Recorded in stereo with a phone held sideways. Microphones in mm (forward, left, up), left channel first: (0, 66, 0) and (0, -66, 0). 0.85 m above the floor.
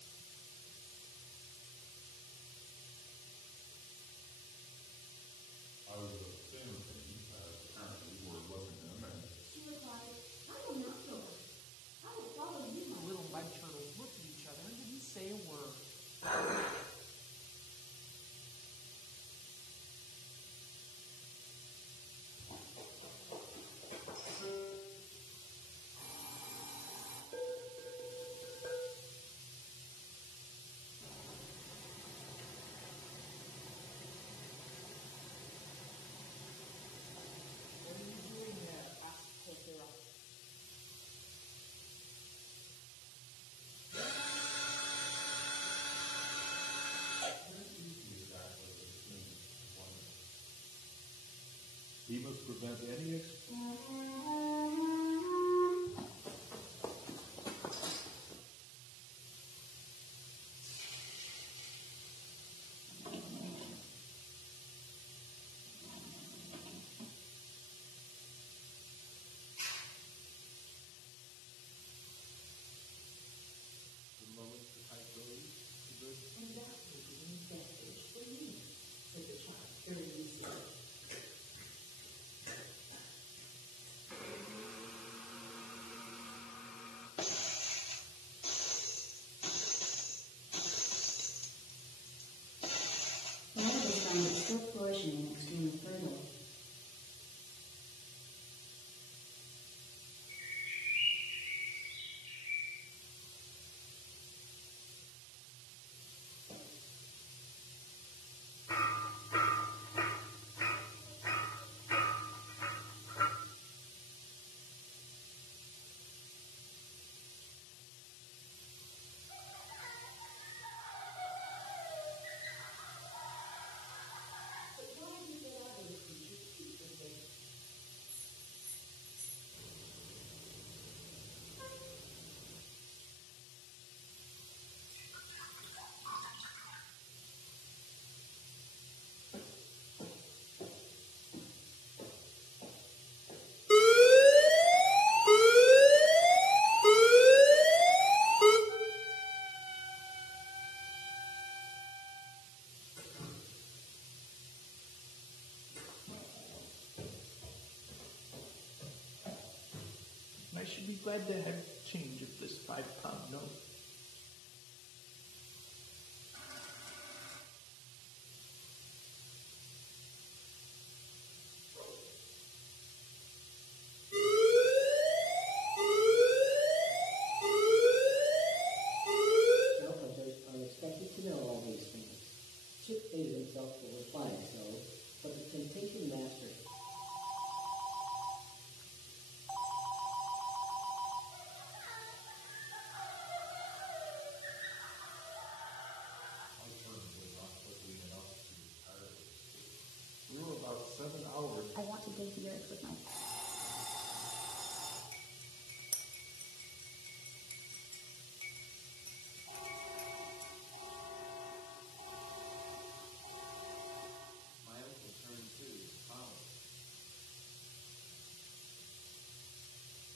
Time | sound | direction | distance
5.9 | a man speaking | 65° right (ahead or behind) | 4 m
9.4 | a woman speaking | 65° right (ahead or behind) | 2.5 m
12.9 | a woman speaking | 5° left (ahead or behind) | 0.8 m
16.2 | dishes clattering | 65° left (ahead or behind) | 1.9 m
22.4 | running footsteps | 80° left | 4 m
24.4 | a piano | 35° left (ahead or behind) | 1.0 m
26.0 | an alarm clock | 45° right (ahead or behind) | 1.3 m
27.3 | dishes clattering | 80° left | 1.1 m
31.0 | boiling | 20° left (ahead or behind) | 0.9 m
37.8 | a woman speaking | 65° left (ahead or behind) | 1.1 m
43.9 | a drill | 40° left (ahead or behind) | 1.7 m
47.4 | a man speaking | 65° left (ahead or behind) | 4 m
52.1 | a man speaking | 45° right (ahead or behind) | 0.6 m
53.5 | a flute | 70° left (ahead or behind) | 3 m
55.9 | running footsteps | 15° left (ahead or behind) | 1.3 m
60.6 | frying | 70° right (ahead or behind) | 4 m
62.9 | a drawer | 50° right (ahead or behind) | 0.6 m
69.6 | a clap | 65° left (ahead or behind) | 4 m
74.2 | a man speaking | 20° right (ahead or behind) | 0.9 m
76.3 | a woman speaking | 70° right (ahead or behind) | 2.5 m
80.4 | chewing | 80° left | 2.5 m
84.1 | a blender | centre (ahead or behind) | 1.7 m
87.2 | breaking glass | 45° left (ahead or behind) | 0.5 m
93.5 | a woman speaking | 50° left (ahead or behind) | 1.6 m
100.3 | a bird | 65° left (ahead or behind) | 2.0 m
106.5 | a snare drum | 55° right (ahead or behind) | 2 m
108.7 | hammering | 25° left (ahead or behind) | 0.6 m
119.3 | laughter | 50° left (ahead or behind) | 1.7 m
124.8 | a woman speaking | 55° right (ahead or behind) | 3 m
127.6 | a bell | 65° left (ahead or behind) | 4 m
129.5 | a hiss | 55° left (ahead or behind) | 3 m
131.6 | a flute | centre (ahead or behind) | 1.3 m
134.9 | dripping | 50° left (ahead or behind) | 2 m
139.3 | footsteps | 55° left (ahead or behind) | 2 m
143.7 | an alarm | 5° left (ahead or behind) | 0.5 m
148.7 | a trumpet | 45° right (ahead or behind) | 0.6 m
153.0 | dripping | 30° left (ahead or behind) | 1.4 m
156.1 | footsteps | 50° left (ahead or behind) | 1.7 m
160.5 | a man speaking | 45° left (ahead or behind) | 0.8 m
166.3 | a dropped coin | 30° right (ahead or behind) | 1.4 m
171.7 | a whoosh | 40° right (ahead or behind) | 1.9 m
174.1 | an alarm | 80° right | 3.5 m
179.8 | a man speaking | 60° right (ahead or behind) | 1.6 m
186.7 | a phone ringing | 15° right (ahead or behind) | 0.5 m
191.3 | laughter | 55° right (ahead or behind) | 2.0 m
196.6 | a man speaking | 65° right (ahead or behind) | 4 m
200.3 | a man speaking | 50° right (ahead or behind) | 0.8 m
201.8 | a woman speaking | 25° right (ahead or behind) | 0.6 m
203.1 | an alarm clock | centre (ahead or behind) | 1.8 m
205.1 | cutlery clinking | 40° right (ahead or behind) | 0.8 m
209.5 | a buzzer | 85° right | 3.5 m
214.6 | a man speaking | 35° right (ahead or behind) | 1.4 m